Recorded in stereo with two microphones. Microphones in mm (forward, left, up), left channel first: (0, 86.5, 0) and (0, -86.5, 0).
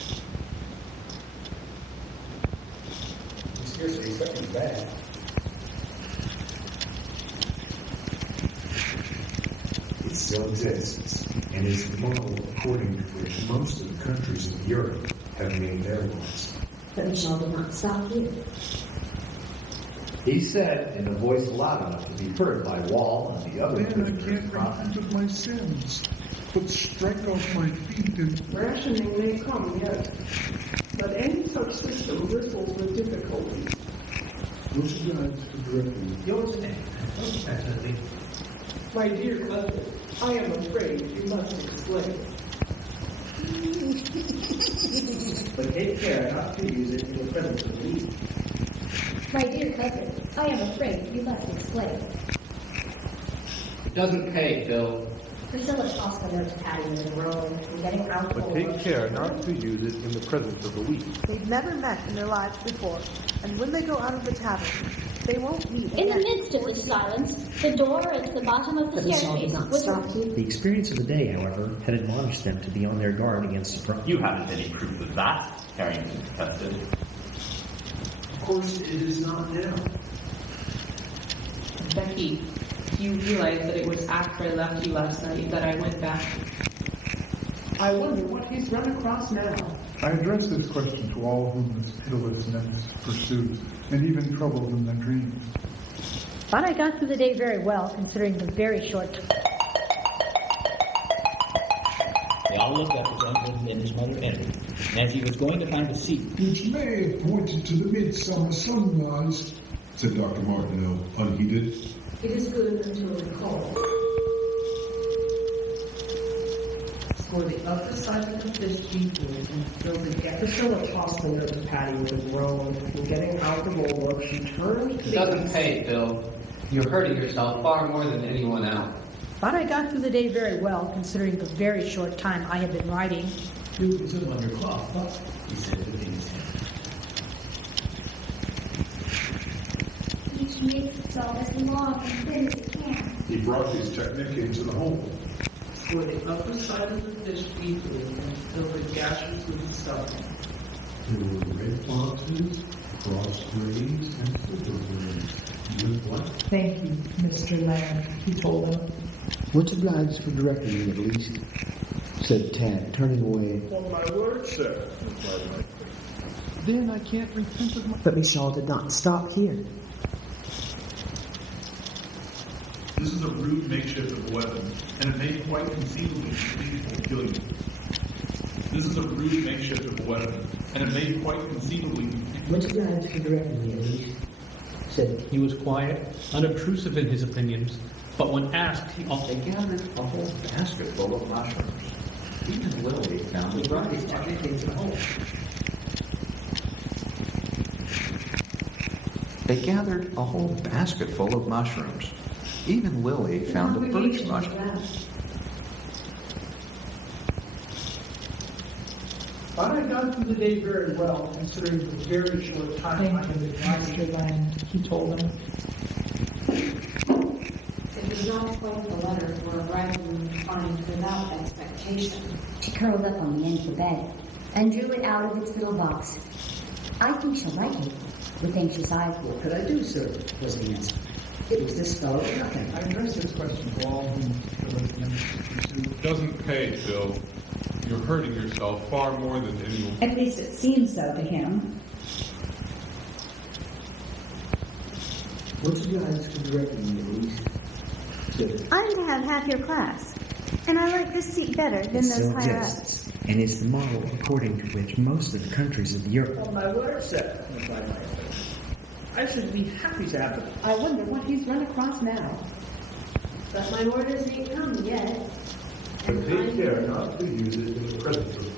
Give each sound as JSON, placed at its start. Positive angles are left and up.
{"t": 3.6, "sound": "a man speaking", "side_deg": 65, "distance_m": 4.5}
{"t": 10.0, "sound": "a man speaking", "side_deg": 45, "distance_m": 4.0}
{"t": 17.0, "sound": "a woman speaking", "side_deg": 25, "distance_m": 2.0}
{"t": 20.3, "sound": "a man speaking", "side_deg": 55, "distance_m": 1.8}
{"t": 23.7, "sound": "a man speaking", "side_deg": -75, "distance_m": 0.8}
{"t": 28.5, "sound": "a woman speaking", "side_deg": 50, "distance_m": 2.5}
{"t": 34.7, "sound": "a man speaking", "side_deg": 60, "distance_m": 3.0}
{"t": 36.2, "sound": "a man speaking", "side_deg": 80, "distance_m": 4.0}
{"t": 38.9, "sound": "a woman speaking", "side_deg": 85, "distance_m": 3.5}
{"t": 43.4, "sound": "laughter", "side_deg": -55, "distance_m": 0.8}
{"t": 45.6, "sound": "a man speaking", "side_deg": 60, "distance_m": 2.5}
{"t": 49.3, "sound": "a woman speaking", "side_deg": 55, "distance_m": 2.0}
{"t": 53.9, "sound": "a man speaking", "side_deg": 60, "distance_m": 2.5}
{"t": 55.5, "sound": "a woman speaking", "side_deg": 55, "distance_m": 3.0}
{"t": 58.4, "sound": "a man speaking", "side_deg": 10, "distance_m": 0.7}
{"t": 61.3, "sound": "a woman speaking", "side_deg": -20, "distance_m": 0.6}
{"t": 66.0, "sound": "a woman speaking", "side_deg": -30, "distance_m": 1.0}
{"t": 69.0, "sound": "a woman speaking", "side_deg": -20, "distance_m": 0.9}
{"t": 70.4, "sound": "a man speaking", "side_deg": -60, "distance_m": 0.6}
{"t": 74.0, "sound": "a man speaking", "side_deg": 10, "distance_m": 1.8}
{"t": 78.3, "sound": "a man speaking", "side_deg": 75, "distance_m": 4.5}
{"t": 81.8, "sound": "a woman speaking", "side_deg": 5, "distance_m": 1.0}
{"t": 87.8, "sound": "a woman speaking", "side_deg": 55, "distance_m": 1.5}
{"t": 90.0, "sound": "a man speaking", "side_deg": 15, "distance_m": 1.3}
{"t": 96.5, "sound": "a woman speaking", "side_deg": -5, "distance_m": 0.6}
{"t": 99.3, "sound": "a ringtone", "side_deg": -35, "distance_m": 0.7}
{"t": 102.5, "sound": "a man speaking", "side_deg": 40, "distance_m": 0.7}
{"t": 106.4, "sound": "a man speaking", "side_deg": -70, "distance_m": 1.6}
{"t": 112.2, "sound": "a woman speaking", "side_deg": 60, "distance_m": 4.0}
{"t": 113.8, "sound": "a clink", "side_deg": -30, "distance_m": 1.1}
{"t": 117.2, "sound": "a woman speaking", "side_deg": 75, "distance_m": 1.6}
{"t": 120.4, "sound": "a woman speaking", "side_deg": 55, "distance_m": 1.3}
{"t": 125.0, "sound": "a man speaking", "side_deg": 30, "distance_m": 3.5}
{"t": 129.4, "sound": "a woman speaking", "side_deg": 0, "distance_m": 0.9}
{"t": 133.8, "sound": "a man speaking", "side_deg": 75, "distance_m": 2.0}
{"t": 140.3, "sound": "a woman speaking", "side_deg": 70, "distance_m": 3.0}
{"t": 143.3, "sound": "a man speaking", "side_deg": 85, "distance_m": 3.5}
{"t": 145.7, "sound": "a woman speaking", "side_deg": 85, "distance_m": 2.5}
{"t": 151.1, "sound": "a man speaking", "side_deg": 85, "distance_m": 2.0}
{"t": 156.5, "sound": "a woman speaking", "side_deg": 65, "distance_m": 1.5}
{"t": 159.5, "sound": "a man speaking", "side_deg": 25, "distance_m": 0.8}
{"t": 163.7, "sound": "a man speaking", "side_deg": -65, "distance_m": 0.7}
{"t": 166.6, "sound": "a man speaking", "side_deg": -25, "distance_m": 0.5}
{"t": 168.1, "sound": "a woman speaking", "side_deg": 20, "distance_m": 0.6}
{"t": 173.0, "sound": "a man speaking", "side_deg": 70, "distance_m": 3.0}
{"t": 178.7, "sound": "a man speaking", "side_deg": 40, "distance_m": 1.6}
{"t": 182.5, "sound": "a man speaking", "side_deg": 85, "distance_m": 2.5}
{"t": 185.3, "sound": "a man speaking", "side_deg": -5, "distance_m": 0.9}
{"t": 189.3, "sound": "a man speaking", "side_deg": 75, "distance_m": 1.4}
{"t": 193.6, "sound": "a man speaking", "side_deg": 35, "distance_m": 2.0}
{"t": 199.5, "sound": "a man speaking", "side_deg": 0, "distance_m": 0.9}
{"t": 203.5, "sound": "a woman speaking", "side_deg": 55, "distance_m": 2.5}
{"t": 209.6, "sound": "a woman speaking", "side_deg": 30, "distance_m": 3.0}
{"t": 213.0, "sound": "a woman speaking", "side_deg": 30, "distance_m": 0.8}
{"t": 216.5, "sound": "dishes clattering", "side_deg": 60, "distance_m": 2.0}
{"t": 217.9, "sound": "a woman speaking", "side_deg": 85, "distance_m": 3.0}
{"t": 222.6, "sound": "a woman speaking", "side_deg": -60, "distance_m": 1.1}
{"t": 229.2, "sound": "a man speaking", "side_deg": 70, "distance_m": 1.5}
{"t": 232.7, "sound": "a man speaking", "side_deg": 60, "distance_m": 4.0}
{"t": 235.9, "sound": "a man speaking", "side_deg": 0, "distance_m": 1.4}
{"t": 240.0, "sound": "a woman speaking", "side_deg": 45, "distance_m": 0.8}
{"t": 245.6, "sound": "a man speaking", "side_deg": 65, "distance_m": 2.5}
{"t": 248.7, "sound": "a woman speaking", "side_deg": 15, "distance_m": 0.6}
{"t": 251.9, "sound": "a man speaking", "side_deg": -60, "distance_m": 0.6}
{"t": 256.4, "sound": "a man speaking", "side_deg": -60, "distance_m": 0.8}
{"t": 260.6, "sound": "a woman speaking", "side_deg": -55, "distance_m": 0.8}
{"t": 263.5, "sound": "a woman speaking", "side_deg": 70, "distance_m": 2.5}
{"t": 266.1, "sound": "a man speaking", "side_deg": 25, "distance_m": 4.0}